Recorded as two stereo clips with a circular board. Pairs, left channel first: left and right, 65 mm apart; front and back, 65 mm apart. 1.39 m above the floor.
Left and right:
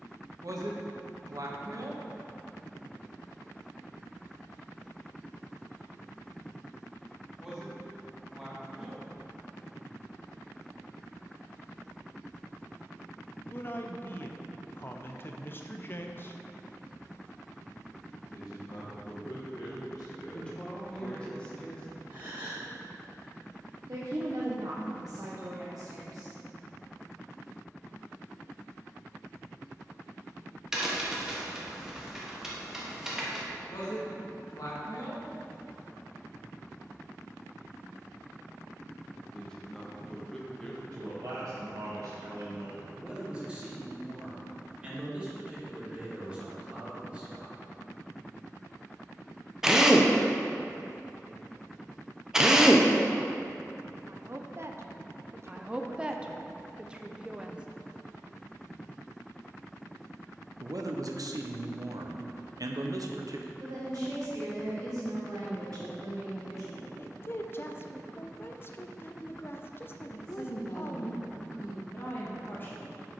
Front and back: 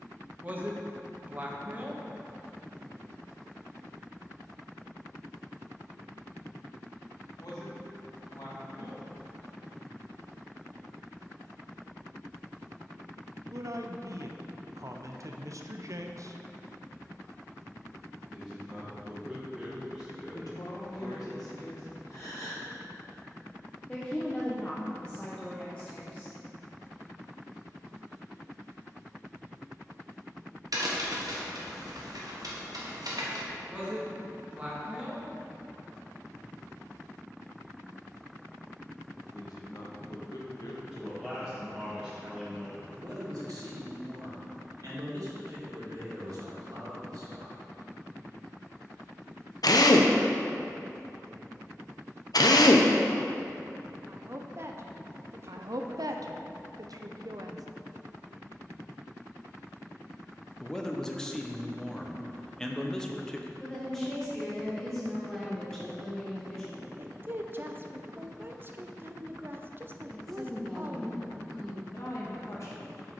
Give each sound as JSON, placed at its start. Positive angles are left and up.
{"t": 0.4, "sound": "a man speaking", "azimuth_deg": -115, "distance_m": 1.2}
{"t": 7.4, "sound": "a man speaking", "azimuth_deg": -5, "distance_m": 1.9}
{"t": 13.5, "sound": "a man speaking", "azimuth_deg": 145, "distance_m": 0.6}
{"t": 18.3, "sound": "a man speaking", "azimuth_deg": 100, "distance_m": 1.5}
{"t": 20.3, "sound": "a man speaking", "azimuth_deg": 15, "distance_m": 1.5}
{"t": 22.1, "sound": "a gasp", "azimuth_deg": -25, "distance_m": 2.5}
{"t": 23.9, "sound": "a woman speaking", "azimuth_deg": -75, "distance_m": 0.9}
{"t": 30.7, "sound": "a crack", "azimuth_deg": -170, "distance_m": 1.2}
{"t": 33.7, "sound": "a man speaking", "azimuth_deg": 110, "distance_m": 2.0}
{"t": 39.3, "sound": "a man speaking", "azimuth_deg": 10, "distance_m": 1.0}
{"t": 40.9, "sound": "a man speaking", "azimuth_deg": -85, "distance_m": 1.4}
{"t": 42.9, "sound": "a man speaking", "azimuth_deg": -165, "distance_m": 2.5}
{"t": 49.6, "sound": "a drill", "azimuth_deg": -10, "distance_m": 0.6}
{"t": 54.1, "sound": "a woman speaking", "azimuth_deg": -135, "distance_m": 0.6}
{"t": 55.5, "sound": "a woman speaking", "azimuth_deg": -165, "distance_m": 0.6}
{"t": 60.6, "sound": "a man speaking", "azimuth_deg": -80, "distance_m": 0.8}
{"t": 63.6, "sound": "a woman speaking", "azimuth_deg": -80, "distance_m": 2.5}
{"t": 67.0, "sound": "a woman speaking", "azimuth_deg": 130, "distance_m": 0.5}
{"t": 70.1, "sound": "a woman speaking", "azimuth_deg": 85, "distance_m": 2.0}
{"t": 71.9, "sound": "a woman speaking", "azimuth_deg": 35, "distance_m": 1.7}